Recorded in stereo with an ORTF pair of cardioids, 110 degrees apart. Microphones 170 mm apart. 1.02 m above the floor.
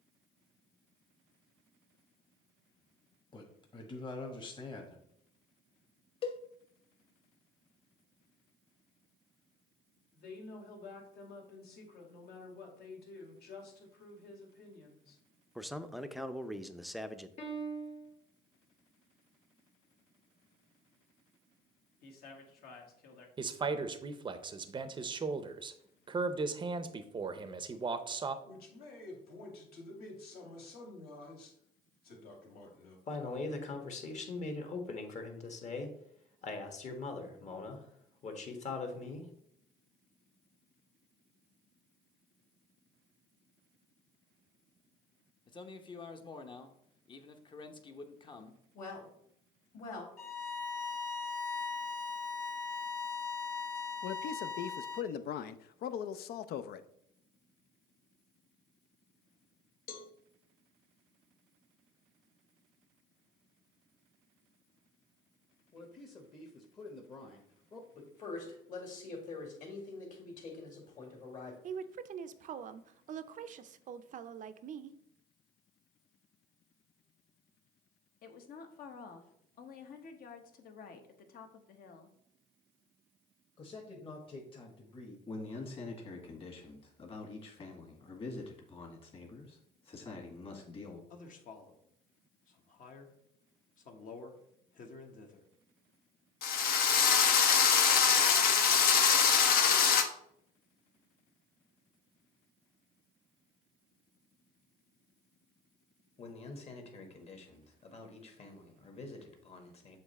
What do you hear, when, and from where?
3.3 s a man speaking: 25° left, 1.2 m
6.2 s a cowbell: 35° left, 0.6 m
10.1 s a woman speaking: 70° left, 2 m
15.6 s a man speaking: straight ahead, 0.5 m
17.4 s a piano: 40° left, 1.1 m
22.0 s a man speaking: 65° left, 1.6 m
23.4 s a man speaking: 30° right, 0.6 m
28.4 s a man speaking: 70° left, 2 m
33.1 s a man speaking: 40° left, 1.3 m
45.5 s a man speaking: 30° left, 0.8 m
48.8 s a woman speaking: 55° left, 2 m
50.2 s a violin: 15° left, 1.1 m
54.0 s a man speaking: 70° left, 0.5 m
59.9 s a cowbell: 60° left, 0.9 m
65.7 s a man speaking: 30° left, 1.1 m
67.9 s a man speaking: 45° left, 2 m
71.6 s a woman speaking: 50° right, 0.5 m
78.2 s a woman speaking: 60° left, 1.1 m
83.6 s a man speaking: 30° left, 1.3 m
85.3 s a man speaking: 35° left, 1.8 m
91.1 s a man speaking: 50° left, 1.1 m
96.4 s a drill: 65° left, 0.9 m
106.2 s a man speaking: 35° left, 1.4 m